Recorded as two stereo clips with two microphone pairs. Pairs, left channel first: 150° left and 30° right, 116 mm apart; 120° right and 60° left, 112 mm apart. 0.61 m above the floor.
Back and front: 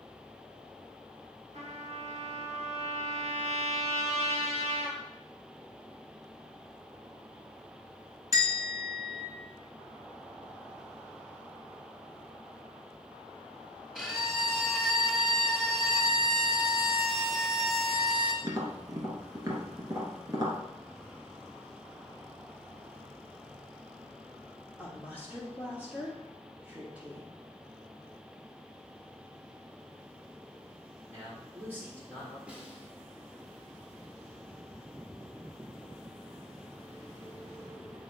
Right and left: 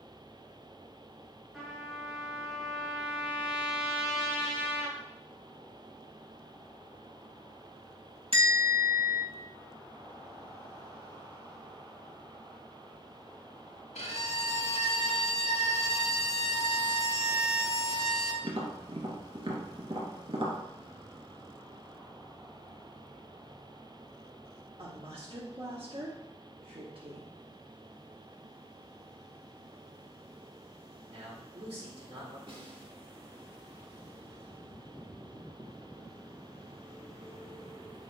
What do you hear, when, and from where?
1.5 s a trumpet: 30° right, 3 m
8.3 s a bell: 30° left, 3 m
13.9 s a violin: 115° right, 1.2 m
18.4 s tapping: 25° left, 2 m
24.8 s a woman speaking: 50° left, 1.6 m
31.1 s a man speaking: 45° left, 1.9 m
32.5 s a snare drum: 50° left, 1.6 m